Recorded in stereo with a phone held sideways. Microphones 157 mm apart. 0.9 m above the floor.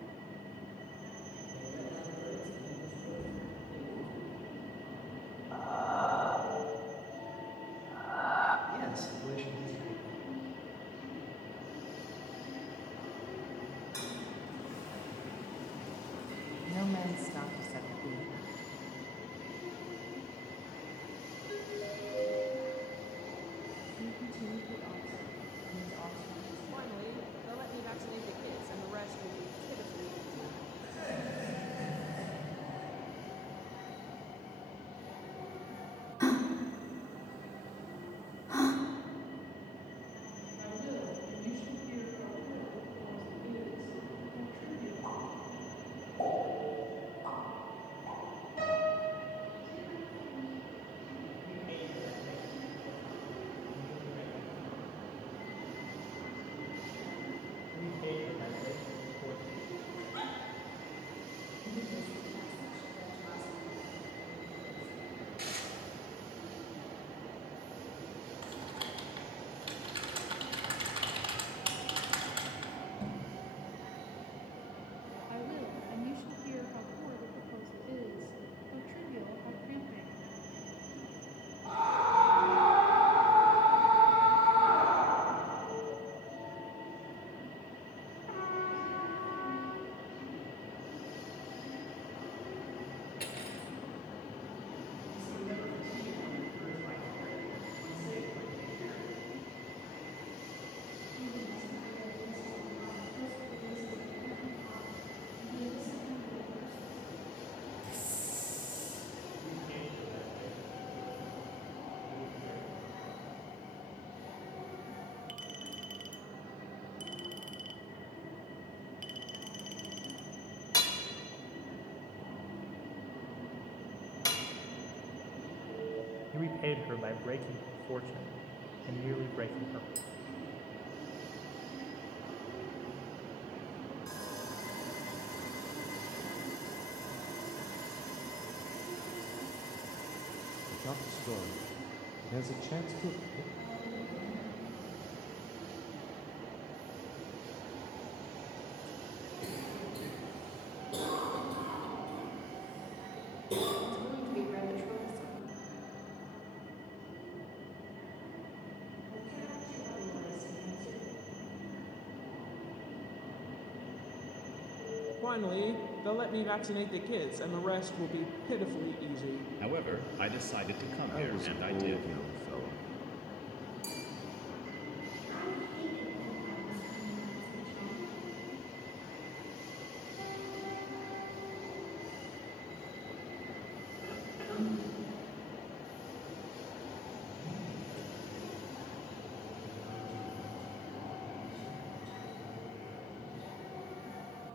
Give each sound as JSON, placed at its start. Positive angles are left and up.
{"t": 1.5, "sound": "a man speaking", "side_deg": -80, "distance_m": 4.5}
{"t": 3.2, "sound": "a thud", "side_deg": 55, "distance_m": 3.0}
{"t": 5.5, "sound": "breathing", "side_deg": 5, "distance_m": 0.8}
{"t": 8.7, "sound": "a man speaking", "side_deg": 5, "distance_m": 2.5}
{"t": 13.9, "sound": "a toilet flushing", "side_deg": 20, "distance_m": 5.0}
{"t": 16.7, "sound": "a woman speaking", "side_deg": 15, "distance_m": 0.8}
{"t": 21.5, "sound": "a doorbell", "side_deg": 30, "distance_m": 1.2}
{"t": 23.8, "sound": "a woman speaking", "side_deg": 10, "distance_m": 0.9}
{"t": 26.7, "sound": "a woman speaking", "side_deg": -20, "distance_m": 0.8}
{"t": 30.8, "sound": "laughter", "side_deg": 15, "distance_m": 5.5}
{"t": 36.2, "sound": "a gasp", "side_deg": 20, "distance_m": 1.0}
{"t": 40.6, "sound": "a woman speaking", "side_deg": -80, "distance_m": 4.0}
{"t": 45.0, "sound": "a pop", "side_deg": 50, "distance_m": 6.0}
{"t": 48.6, "sound": "a piano", "side_deg": 70, "distance_m": 7.0}
{"t": 51.4, "sound": "a man speaking", "side_deg": -65, "distance_m": 5.0}
{"t": 57.7, "sound": "a man speaking", "side_deg": 25, "distance_m": 1.2}
{"t": 60.0, "sound": "a giggle", "side_deg": 15, "distance_m": 6.0}
{"t": 61.6, "sound": "a woman speaking", "side_deg": 0, "distance_m": 4.5}
{"t": 65.4, "sound": "dishes clattering", "side_deg": -75, "distance_m": 1.7}
{"t": 68.4, "sound": "typing on a keyboard", "side_deg": -35, "distance_m": 1.2}
{"t": 75.3, "sound": "a woman speaking", "side_deg": -60, "distance_m": 0.8}
{"t": 81.7, "sound": "a scream", "side_deg": -35, "distance_m": 2.0}
{"t": 88.3, "sound": "a trumpet", "side_deg": 55, "distance_m": 0.8}
{"t": 93.2, "sound": "cutlery clinking", "side_deg": 70, "distance_m": 1.3}
{"t": 95.1, "sound": "a man speaking", "side_deg": 0, "distance_m": 6.5}
{"t": 101.2, "sound": "a woman speaking", "side_deg": 35, "distance_m": 6.5}
{"t": 107.8, "sound": "a hiss", "side_deg": -55, "distance_m": 2.0}
{"t": 109.4, "sound": "a man speaking", "side_deg": 55, "distance_m": 2.5}
{"t": 115.3, "sound": "a clink", "side_deg": -55, "distance_m": 0.5}
{"t": 120.7, "sound": "hammering", "side_deg": 25, "distance_m": 1.1}
{"t": 126.3, "sound": "a man speaking", "side_deg": -15, "distance_m": 0.5}
{"t": 129.9, "sound": "tapping", "side_deg": -60, "distance_m": 0.7}
{"t": 134.1, "sound": "sawing", "side_deg": 20, "distance_m": 1.8}
{"t": 140.7, "sound": "a man speaking", "side_deg": 20, "distance_m": 0.6}
{"t": 143.5, "sound": "a woman speaking", "side_deg": 80, "distance_m": 6.0}
{"t": 149.4, "sound": "a cough", "side_deg": -40, "distance_m": 3.0}
{"t": 153.8, "sound": "a woman speaking", "side_deg": 0, "distance_m": 2.5}
{"t": 159.1, "sound": "a woman speaking", "side_deg": -25, "distance_m": 3.0}
{"t": 165.2, "sound": "a woman speaking", "side_deg": 25, "distance_m": 0.6}
{"t": 169.6, "sound": "a man speaking", "side_deg": -70, "distance_m": 0.8}
{"t": 171.1, "sound": "a man speaking", "side_deg": 0, "distance_m": 0.6}
{"t": 173.8, "sound": "a bell", "side_deg": -15, "distance_m": 4.5}
{"t": 175.3, "sound": "a woman speaking", "side_deg": 85, "distance_m": 6.5}
{"t": 180.2, "sound": "a piano", "side_deg": 70, "distance_m": 6.0}
{"t": 184.0, "sound": "a cough", "side_deg": 10, "distance_m": 2.0}
{"t": 187.1, "sound": "a man speaking", "side_deg": -30, "distance_m": 4.0}